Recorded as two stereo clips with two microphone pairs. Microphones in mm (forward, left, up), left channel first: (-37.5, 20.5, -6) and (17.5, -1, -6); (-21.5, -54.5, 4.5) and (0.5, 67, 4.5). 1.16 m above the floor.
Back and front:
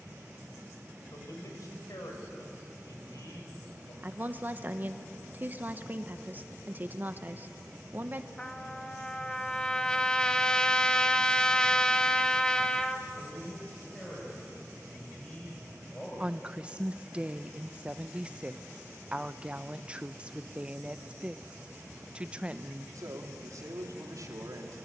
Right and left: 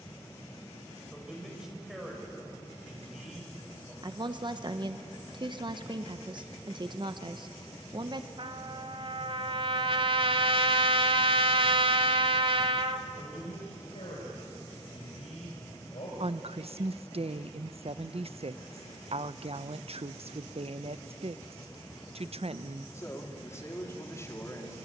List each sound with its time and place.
1.1 s a man speaking: 165° left, 6.5 m
4.0 s a woman speaking: 35° left, 1.0 m
8.4 s a trumpet: 90° left, 1.3 m
13.2 s a man speaking: 135° right, 5 m
16.2 s a woman speaking: 50° left, 0.7 m
22.9 s a man speaking: 35° right, 3 m